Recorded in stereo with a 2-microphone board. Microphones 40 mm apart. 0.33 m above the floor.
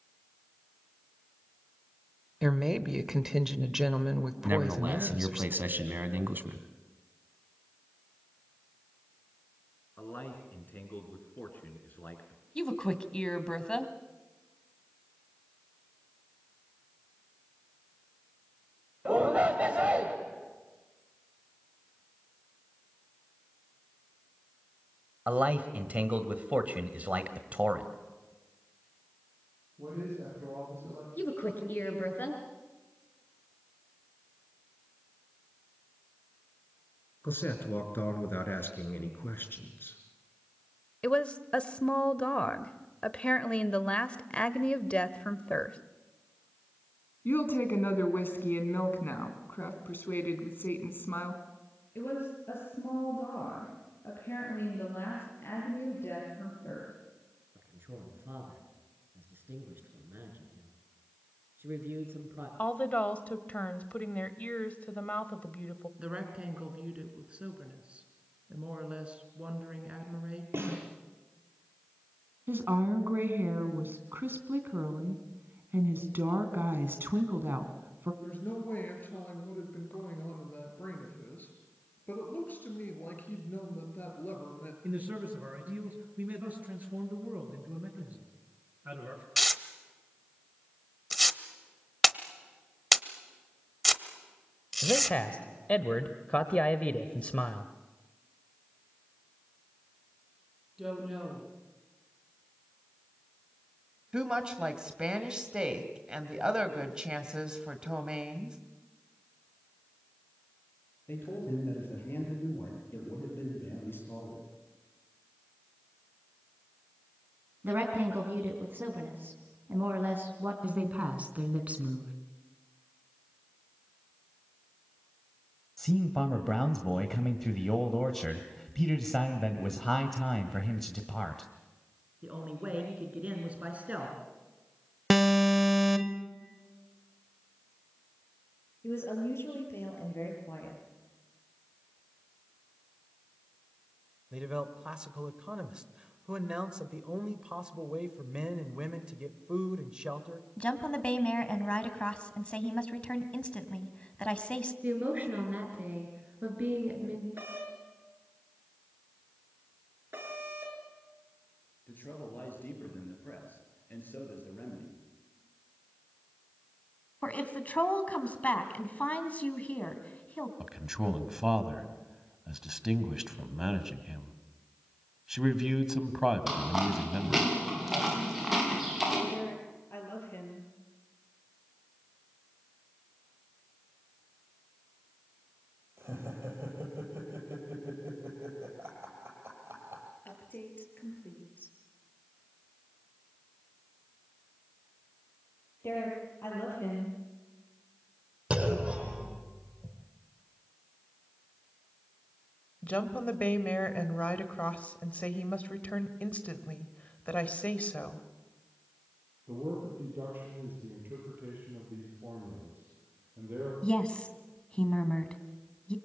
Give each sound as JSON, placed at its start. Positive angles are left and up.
{"t": 2.4, "sound": "a woman speaking", "side_deg": -10, "distance_m": 1.0}
{"t": 4.4, "sound": "a man speaking", "side_deg": -55, "distance_m": 2.0}
{"t": 10.0, "sound": "a man speaking", "side_deg": 45, "distance_m": 4.5}
{"t": 12.6, "sound": "a woman speaking", "side_deg": 20, "distance_m": 1.9}
{"t": 19.1, "sound": "a shout", "side_deg": -35, "distance_m": 1.5}
{"t": 25.3, "sound": "a man speaking", "side_deg": -40, "distance_m": 1.5}
{"t": 29.8, "sound": "a man speaking", "side_deg": -50, "distance_m": 9.5}
{"t": 31.2, "sound": "a woman speaking", "side_deg": 50, "distance_m": 5.5}
{"t": 37.2, "sound": "a man speaking", "side_deg": 60, "distance_m": 4.0}
{"t": 41.0, "sound": "a woman speaking", "side_deg": 30, "distance_m": 0.9}
{"t": 47.2, "sound": "a woman speaking", "side_deg": 60, "distance_m": 3.0}
{"t": 52.0, "sound": "a woman speaking", "side_deg": 70, "distance_m": 7.5}
{"t": 57.5, "sound": "a man speaking", "side_deg": -65, "distance_m": 4.5}
{"t": 62.6, "sound": "a woman speaking", "side_deg": 40, "distance_m": 1.4}
{"t": 66.0, "sound": "a woman speaking", "side_deg": -25, "distance_m": 3.0}
{"t": 70.5, "sound": "a snare drum", "side_deg": -70, "distance_m": 9.0}
{"t": 72.5, "sound": "a woman speaking", "side_deg": -60, "distance_m": 2.5}
{"t": 78.2, "sound": "a woman speaking", "side_deg": 45, "distance_m": 5.5}
{"t": 84.8, "sound": "a man speaking", "side_deg": -40, "distance_m": 5.0}
{"t": 89.4, "sound": "tearing paper", "side_deg": 0, "distance_m": 0.9}
{"t": 94.8, "sound": "a man speaking", "side_deg": 35, "distance_m": 1.1}
{"t": 100.8, "sound": "a woman speaking", "side_deg": -5, "distance_m": 8.0}
{"t": 104.1, "sound": "a woman speaking", "side_deg": -25, "distance_m": 1.6}
{"t": 111.1, "sound": "a man speaking", "side_deg": 65, "distance_m": 9.0}
{"t": 117.6, "sound": "a woman speaking", "side_deg": -55, "distance_m": 4.0}
{"t": 120.6, "sound": "a woman speaking", "side_deg": -35, "distance_m": 3.0}
{"t": 125.8, "sound": "a man speaking", "side_deg": 5, "distance_m": 1.5}
{"t": 132.2, "sound": "a man speaking", "side_deg": -35, "distance_m": 3.5}
{"t": 135.1, "sound": "an alarm", "side_deg": -5, "distance_m": 0.9}
{"t": 138.8, "sound": "a woman speaking", "side_deg": 80, "distance_m": 6.0}
{"t": 144.3, "sound": "a man speaking", "side_deg": -20, "distance_m": 1.5}
{"t": 150.6, "sound": "a woman speaking", "side_deg": 30, "distance_m": 2.0}
{"t": 154.8, "sound": "a woman speaking", "side_deg": -40, "distance_m": 5.0}
{"t": 157.4, "sound": "a doorbell", "side_deg": -70, "distance_m": 6.0}
{"t": 161.9, "sound": "a man speaking", "side_deg": 50, "distance_m": 7.0}
{"t": 167.2, "sound": "a woman speaking", "side_deg": 35, "distance_m": 3.0}
{"t": 170.6, "sound": "a man speaking", "side_deg": -15, "distance_m": 2.0}
{"t": 176.5, "sound": "footsteps", "side_deg": -5, "distance_m": 8.5}
{"t": 179.3, "sound": "a woman speaking", "side_deg": 65, "distance_m": 6.5}
{"t": 186.0, "sound": "laughter", "side_deg": -75, "distance_m": 8.0}
{"t": 190.2, "sound": "a woman speaking", "side_deg": 45, "distance_m": 7.5}
{"t": 195.8, "sound": "a woman speaking", "side_deg": 75, "distance_m": 8.0}
{"t": 198.5, "sound": "a clunk", "side_deg": -30, "distance_m": 5.5}
{"t": 202.8, "sound": "a woman speaking", "side_deg": 40, "distance_m": 1.7}
{"t": 209.5, "sound": "a man speaking", "side_deg": -55, "distance_m": 7.5}
{"t": 213.8, "sound": "a woman speaking", "side_deg": 30, "distance_m": 2.0}